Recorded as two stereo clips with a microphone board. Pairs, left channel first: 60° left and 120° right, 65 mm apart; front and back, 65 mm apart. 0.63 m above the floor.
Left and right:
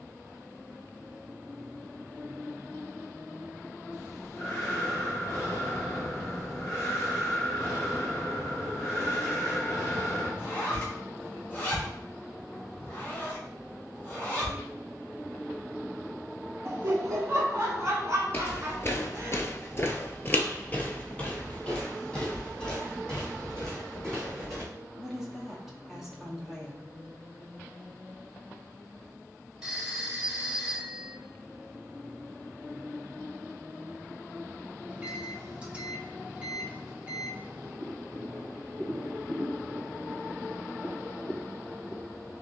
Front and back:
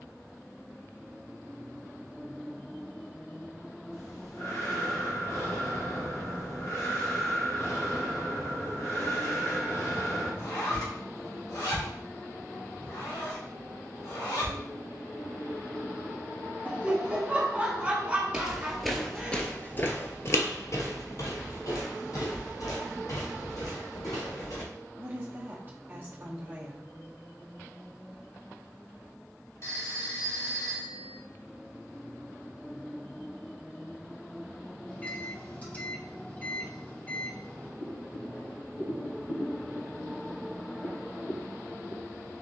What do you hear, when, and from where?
3.9 s breathing: 25° left, 1.2 m
10.4 s a zipper: 5° right, 2 m
16.6 s laughter: 120° right, 0.8 m
18.3 s footsteps: 110° left, 0.9 m; by 24.6 s 20° right, 3 m
25.0 s a woman speaking: 155° left, 0.8 m
29.6 s a phone ringing: 40° right, 2.0 m
34.9 s a microwave: 55° right, 0.9 m
37.8 s boiling: 60° right, 1.5 m